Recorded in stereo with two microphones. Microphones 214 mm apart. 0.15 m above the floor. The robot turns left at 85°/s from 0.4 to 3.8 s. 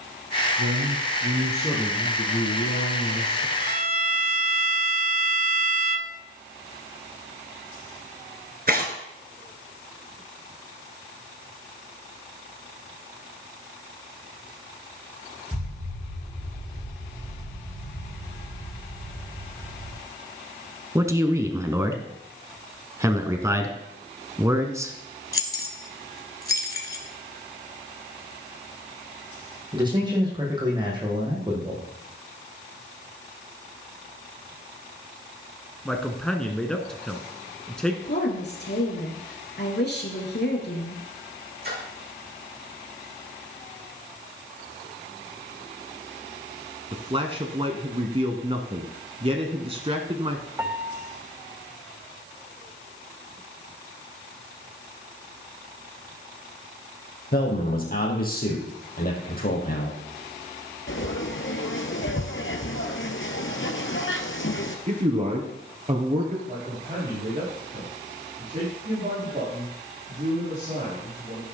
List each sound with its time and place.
0.6 s a man speaking: 80° right, 3 m; by 3.5 s 35° left, 3 m
3.6 s a violin: 40° right (ahead or behind), 0.9 m; by 6.1 s 45° right (ahead or behind), 0.9 m
8.7 s tearing paper: 45° right (ahead or behind), 1.5 m
15.5 s an explosion: 5° right (ahead or behind), 6.5 m
20.9 s a man speaking: 15° right (ahead or behind), 1.4 m
25.3 s keys jangling: 50° right (ahead or behind), 1.4 m
29.7 s a man speaking: 20° right (ahead or behind), 5.5 m
35.9 s a man speaking: 5° left (ahead or behind), 1.5 m
38.1 s a woman speaking: 55° left (ahead or behind), 3 m
41.6 s a splash: 45° right (ahead or behind), 4.5 m
46.9 s a man speaking: 25° right (ahead or behind), 1.3 m
50.6 s a piano: 15° right (ahead or behind), 3.5 m
57.3 s a man speaking: 45° left (ahead or behind), 4 m
60.9 s frying: 70° left (ahead or behind), 1.4 m
64.9 s a man speaking: 35° right (ahead or behind), 3 m
66.5 s a man speaking: 35° right (ahead or behind), 7.5 m